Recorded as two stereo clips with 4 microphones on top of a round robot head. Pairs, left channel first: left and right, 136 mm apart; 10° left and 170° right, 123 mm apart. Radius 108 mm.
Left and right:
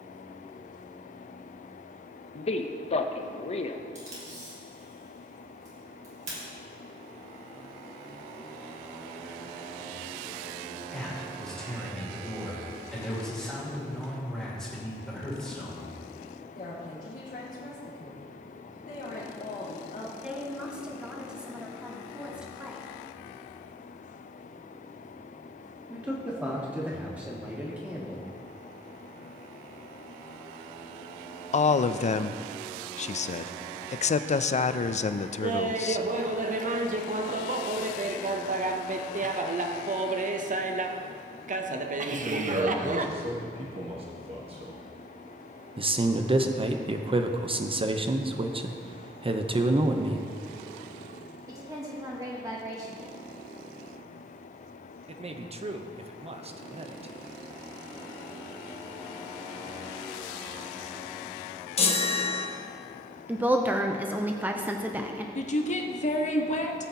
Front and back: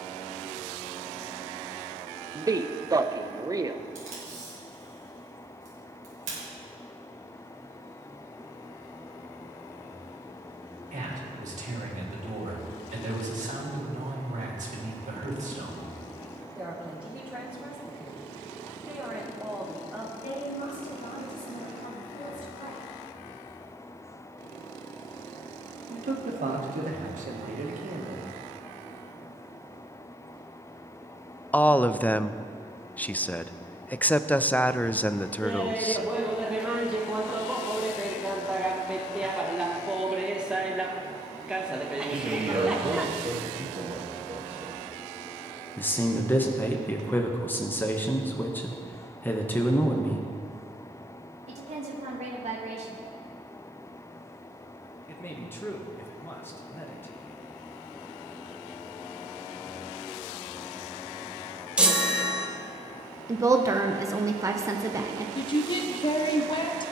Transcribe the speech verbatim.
Be fucking real. Cat was tearing at the door, and there was a sound of gnawing rats beneath the hearthstone. There are plenty of transfers in the They aren't all up. They must have gone into some other complex pipe. We took the fox to the house and lighted a candle. All of them, she said, except us adders and the turtles. This seemed to dissipate the equivocal sensations which hitherto annoyed me. It depends upon rate of vibration. It may be true if it must meditate. And Bull Durham is only five cents a bag. Did you get very wet?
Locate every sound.
2.4 s a man speaking: 130° left, 0.8 m
4.0 s tape being pulled: 135° right, 3 m
10.9 s a man speaking: 175° left, 3 m
16.6 s a woman speaking: 110° left, 2.5 m
20.2 s a woman speaking: 5° right, 3 m
25.9 s a man speaking: 170° right, 1.7 m
31.5 s a man speaking: 85° left, 0.5 m
35.4 s laughter: 90° right, 0.8 m
42.1 s a man speaking: 135° right, 1.5 m
45.8 s a man speaking: 60° right, 0.9 m
51.5 s a woman speaking: 155° right, 1.3 m
55.1 s a man speaking: 60° right, 1.0 m
61.8 s a chime: 110° left, 1.3 m
63.3 s a woman speaking: 150° right, 0.8 m
65.3 s a woman speaking: 60° left, 1.4 m